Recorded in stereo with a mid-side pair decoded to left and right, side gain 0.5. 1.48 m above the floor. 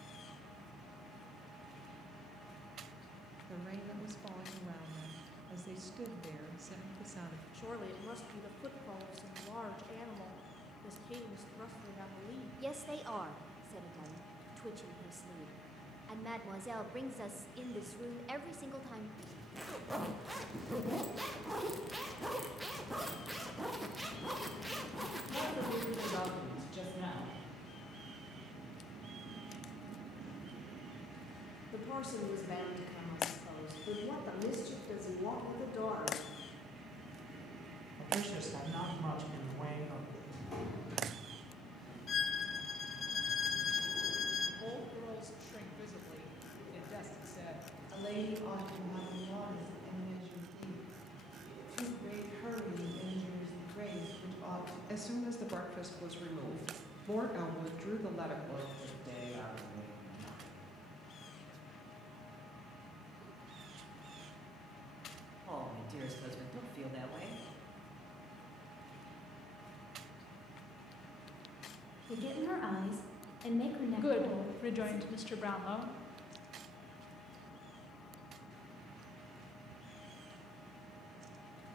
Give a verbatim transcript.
The rain that was falling around them as they stood there listening to the sound of it. Surely it must be the footfall of some large animal. This cane is rustling on the leaf. Yes, they are, said Adele, twitching her sleeve. And Mademoiselle brings us in this room every single time. One of the visitors documents just now. The parson was bound to come, I suppose. But what the mischief does he want with the daughter? Officials have not much in the way of both girls shrink visibly, and Destin said, "A lady ought to have a modest and measured gait. Too great hurry injures the grace which ought to." As soon as the breakfast was removed, Lord Elmwood drew the letter book for the day out of the way. Oh, my dearest husband, don't feel that way. We'll get in her eyes and make her neck good, cold. Rejoined Mister Brownlow.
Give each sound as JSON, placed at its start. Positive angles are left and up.
{"t": 3.5, "sound": "a woman speaking", "azimuth_deg": -25, "distance_m": 0.9}
{"t": 7.5, "sound": "a woman speaking", "azimuth_deg": 25, "distance_m": 0.8}
{"t": 12.6, "sound": "a woman speaking", "azimuth_deg": -10, "distance_m": 0.8}
{"t": 19.2, "sound": "a zipper", "azimuth_deg": -5, "distance_m": 0.8}
{"t": 25.3, "sound": "a man speaking", "azimuth_deg": 20, "distance_m": 3.0}
{"t": 31.7, "sound": "a woman speaking", "azimuth_deg": 65, "distance_m": 2.0}
{"t": 38.0, "sound": "a man speaking", "azimuth_deg": -40, "distance_m": 2.5}
{"t": 40.3, "sound": "a drawer", "azimuth_deg": 25, "distance_m": 3.0}
{"t": 42.1, "sound": "a violin", "azimuth_deg": 45, "distance_m": 0.6}
{"t": 44.6, "sound": "a woman speaking", "azimuth_deg": 20, "distance_m": 1.3}
{"t": 47.9, "sound": "a woman speaking", "azimuth_deg": 5, "distance_m": 3.0}
{"t": 54.9, "sound": "a woman speaking", "azimuth_deg": 10, "distance_m": 2.0}
{"t": 58.5, "sound": "a man speaking", "azimuth_deg": -10, "distance_m": 2.0}
{"t": 65.5, "sound": "a man speaking", "azimuth_deg": -15, "distance_m": 1.9}
{"t": 72.1, "sound": "a woman speaking", "azimuth_deg": 35, "distance_m": 1.7}
{"t": 74.0, "sound": "a woman speaking", "azimuth_deg": 40, "distance_m": 1.1}